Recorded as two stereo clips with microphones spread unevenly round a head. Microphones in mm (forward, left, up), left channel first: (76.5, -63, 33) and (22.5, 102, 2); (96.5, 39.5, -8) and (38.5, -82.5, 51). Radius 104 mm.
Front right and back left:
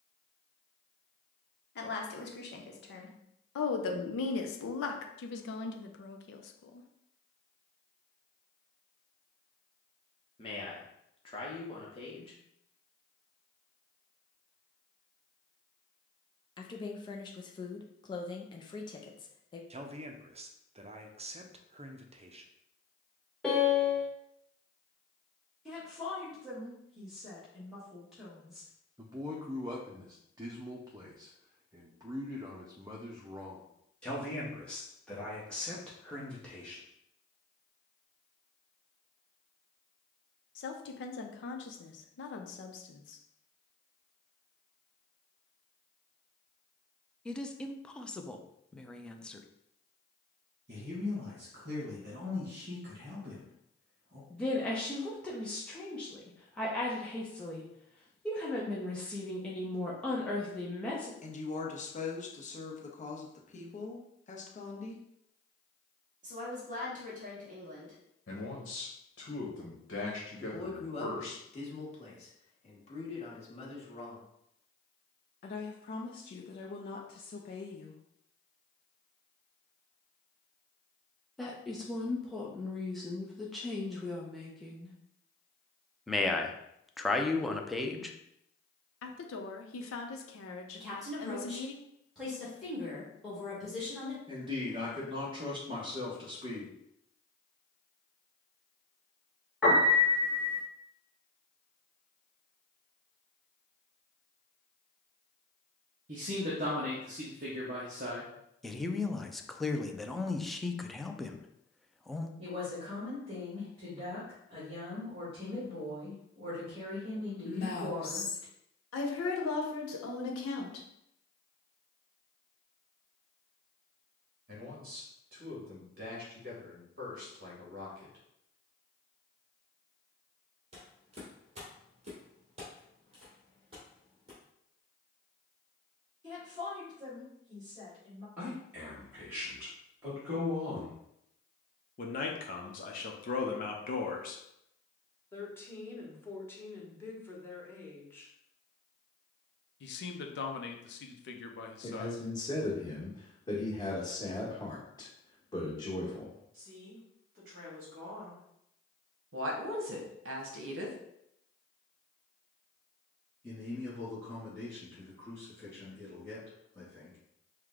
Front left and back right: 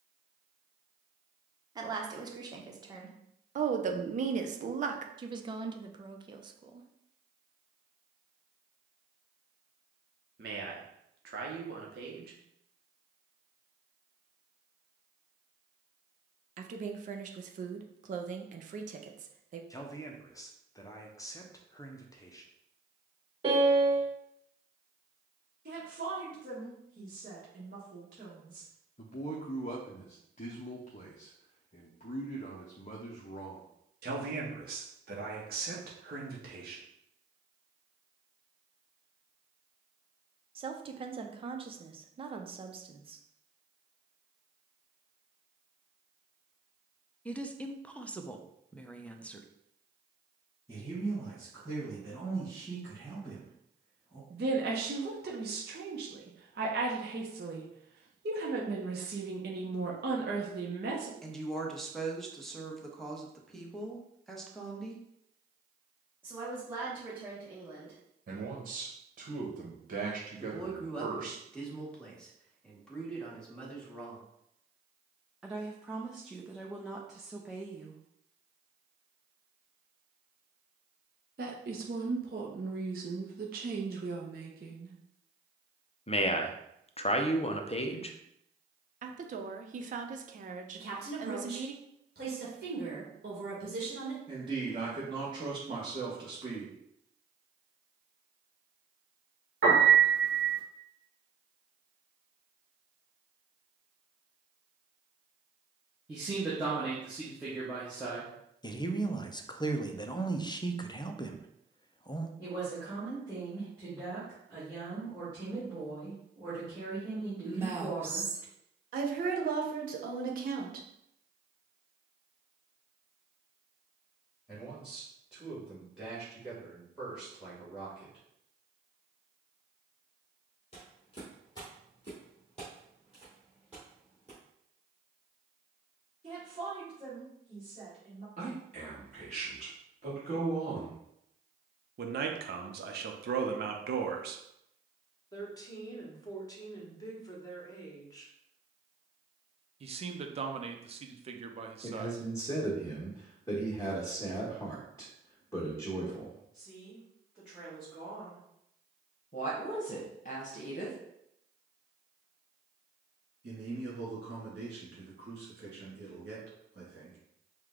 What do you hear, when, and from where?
1.8 s a woman speaking: 45° right, 1.0 m
3.5 s a woman speaking: 75° right, 0.6 m
5.2 s a woman speaking: 70° right, 0.5 m
10.4 s a man speaking: 140° right, 0.8 m
16.6 s a woman speaking: 130° right, 0.5 m
19.7 s a man speaking: 80° left, 0.6 m
23.4 s a piano: 155° right, 0.6 m
25.6 s a woman speaking: 160° right, 1.2 m
29.0 s a man speaking: 40° left, 0.6 m
34.0 s a man speaking: 160° right, 1.0 m
40.5 s a woman speaking: 55° right, 0.7 m
47.2 s a woman speaking: 20° left, 0.5 m
50.7 s a man speaking: 145° left, 1.6 m
54.3 s a woman speaking: 160° right, 0.8 m
61.2 s a woman speaking: 25° right, 1.1 m
66.2 s a woman speaking: 165° left, 0.8 m
68.3 s a man speaking: 110° right, 1.0 m
70.4 s a man speaking: 20° right, 1.4 m
75.4 s a woman speaking: 35° right, 0.6 m
81.4 s a woman speaking: 165° right, 0.6 m
86.1 s a man speaking: 20° left, 0.6 m
89.0 s a woman speaking: 80° right, 0.7 m
90.7 s a woman speaking: 165° right, 1.6 m
94.3 s a man speaking: 175° left, 1.0 m
99.6 s a piano: 160° right, 1.4 m
106.1 s a man speaking: 150° left, 0.7 m
108.6 s a man speaking: 20° left, 0.6 m
112.4 s a woman speaking: 170° left, 1.7 m
117.4 s a woman speaking: 40° right, 0.9 m
118.9 s a woman speaking: 95° right, 0.9 m
124.5 s a man speaking: 160° left, 1.7 m
130.7 s footsteps: 120° left, 1.3 m; by 134.4 s straight behind, 3 m
136.2 s a woman speaking: straight behind, 2 m
138.4 s a man speaking: 170° right, 2 m
142.0 s a man speaking: 115° right, 0.7 m
145.3 s a woman speaking: 5° left, 1.4 m
149.8 s a man speaking: 60° right, 0.7 m
151.8 s a man speaking: 5° right, 1.4 m
156.5 s a woman speaking: 160° left, 1.9 m
159.3 s a woman speaking: 115° left, 0.9 m
163.4 s a man speaking: 155° right, 2 m